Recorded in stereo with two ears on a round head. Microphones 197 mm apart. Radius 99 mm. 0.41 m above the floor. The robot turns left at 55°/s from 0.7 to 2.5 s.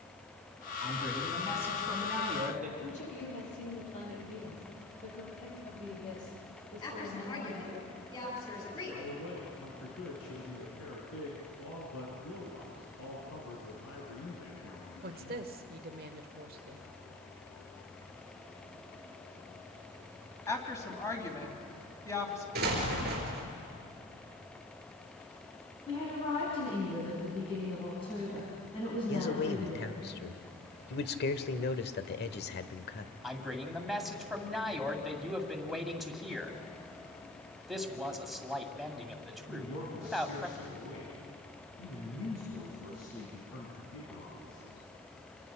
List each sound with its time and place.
0.8 s a man speaking: 55° left, 4 m; by 2.7 s 35° right, 4 m
2.8 s a woman speaking: 35° left (ahead or behind), 9 m
6.8 s a woman speaking: 25° left (ahead or behind), 9.5 m
8.9 s a man speaking: 65° left (ahead or behind), 4.5 m
15.0 s a woman speaking: 45° right (ahead or behind), 1.5 m
20.5 s a woman speaking: 15° left (ahead or behind), 3 m
22.6 s an explosion: 45° right (ahead or behind), 4 m
25.9 s a woman speaking: 25° left (ahead or behind), 4 m
29.1 s a man speaking: 50° left (ahead or behind), 1.1 m
33.2 s a man speaking: centre (ahead or behind), 2.5 m
39.5 s a man speaking: 70° left (ahead or behind), 4.5 m